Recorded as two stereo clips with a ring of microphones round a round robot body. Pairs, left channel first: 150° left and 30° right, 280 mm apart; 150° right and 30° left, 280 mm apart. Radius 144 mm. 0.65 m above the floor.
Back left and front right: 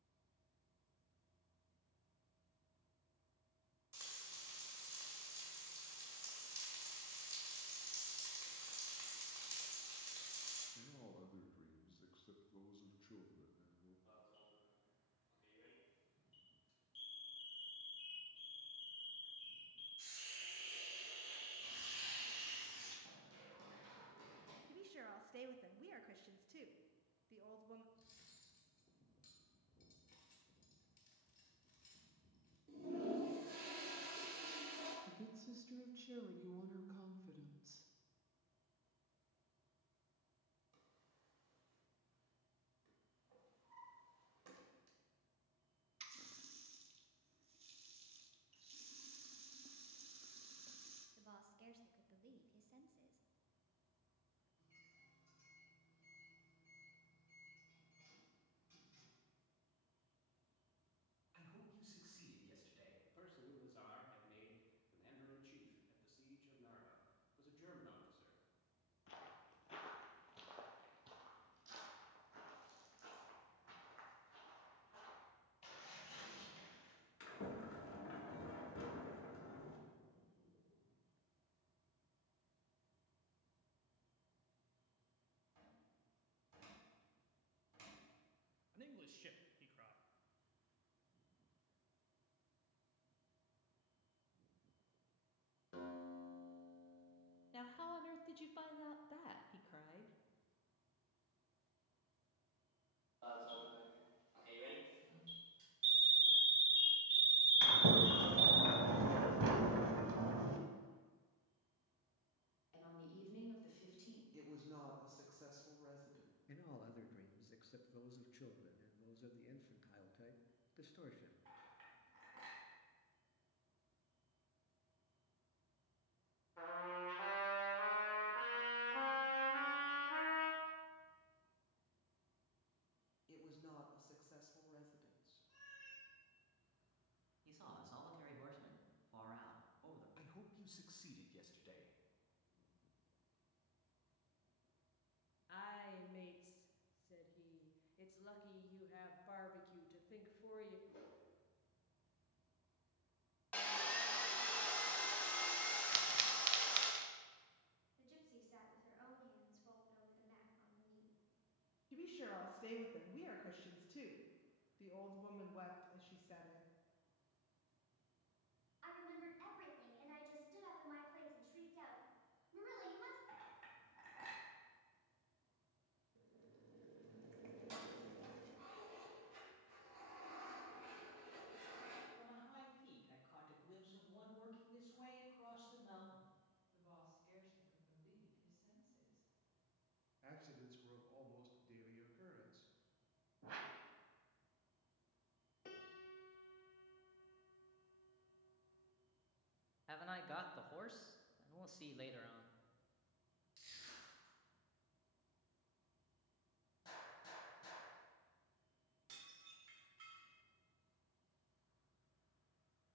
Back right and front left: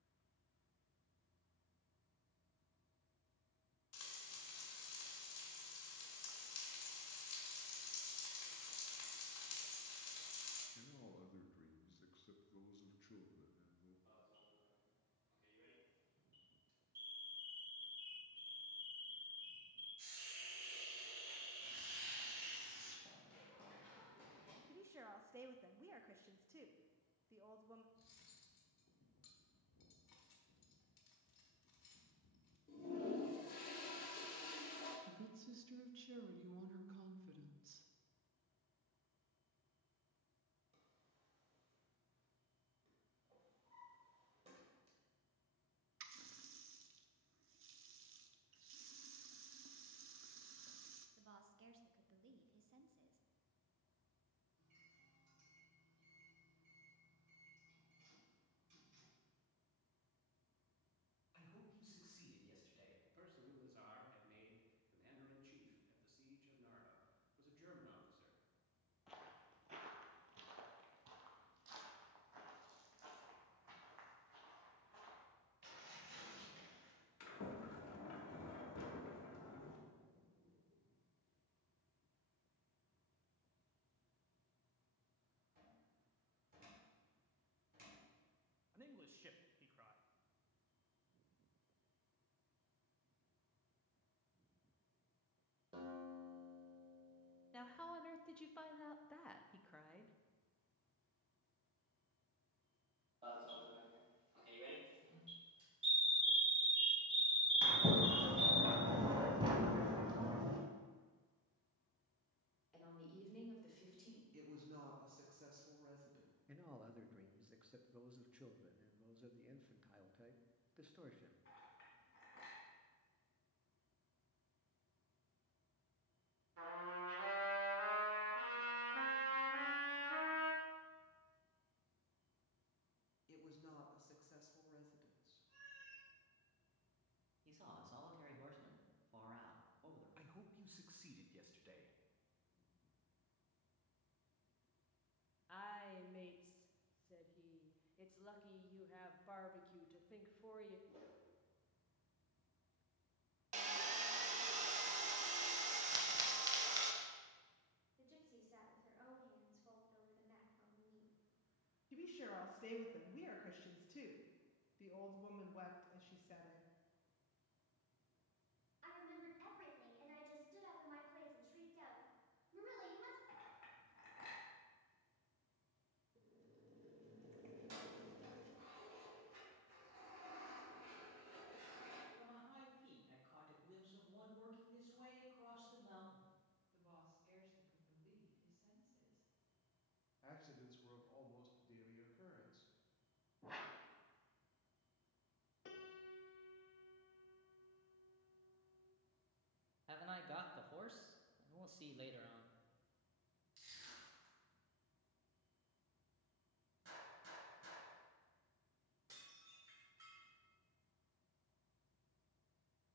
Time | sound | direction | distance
3.9 | frying | 110° right | 1.5 m
10.8 | a man speaking | 150° right | 0.7 m
14.1 | an alarm | 80° left | 2.5 m
20.0 | a hiss | 5° left | 3 m
21.6 | tearing paper | 25° left | 3 m
23.1 | running footsteps | 65° right | 1.8 m
24.7 | a woman speaking | 45° right | 0.5 m
27.9 | cutlery clinking | 150° right | 1.2 m
32.7 | a toilet flushing | 90° right | 1.0 m
35.1 | a woman speaking | 45° left | 0.6 m
40.7 | a drawer | 40° right | 1.7 m
46.0 | a running tap | 30° left | 0.6 m
51.2 | a woman speaking | 10° left | 0.6 m
54.6 | a microwave | 50° left | 2.5 m
61.3 | a man speaking | 75° right | 3 m
63.0 | a man speaking | 80° left | 1.6 m
69.1 | footsteps | 120° left | 0.9 m
75.6 | tearing paper | 80° left | 3 m
77.2 | a sliding door | 175° right | 1.2 m
79.5 | a splash | 95° left | 1.8 m
85.5 | a cupboard door | 30° right | 2.5 m
88.7 | a man speaking | 45° right | 0.6 m
95.7 | a guitar | 105° left | 1.3 m
97.5 | a woman speaking | 130° left | 0.5 m
103.2 | an alarm | 40° right | 3 m
107.6 | a sliding door | 45° right | 0.9 m
112.7 | a woman speaking | 120° left | 2.5 m
114.3 | a woman speaking | 35° left | 1.0 m
116.5 | a man speaking | 115° left | 0.6 m
121.5 | a clink | 95° right | 3.5 m
126.6 | a trumpet | 70° left | 1.9 m
133.3 | a woman speaking | 150° right | 0.8 m
135.5 | a cat meowing | 70° left | 2.0 m
137.4 | a man speaking | 30° right | 1.2 m
140.2 | a man speaking | 105° left | 0.7 m
145.5 | a woman speaking | 125° left | 0.7 m
150.9 | a whoosh | 100° left | 2.5 m
153.5 | sawing | 70° left | 0.6 m
155.9 | a pop | 45° right | 0.7 m
158.0 | a woman speaking | 50° right | 1.8 m
161.9 | a woman speaking | 170° right | 0.8 m
168.8 | a woman speaking | 35° right | 2.5 m
173.3 | a clink | 95° right | 2.5 m
176.2 | boiling | 40° right | 0.9 m
177.6 | keys jangling | 5° right | 3 m
182.2 | a man speaking | 95° left | 2.0 m
186.7 | a woman speaking | 35° right | 3 m
190.2 | a man speaking | 80° right | 1.2 m
193.4 | a whoosh | 60° right | 0.7 m
195.7 | a piano | 170° right | 0.6 m
199.9 | a man speaking | 65° left | 0.6 m
203.6 | crushing | 30° left | 3.5 m
206.8 | a gunshot | 75° left | 2 m
209.1 | dishes clattering | 50° right | 1.4 m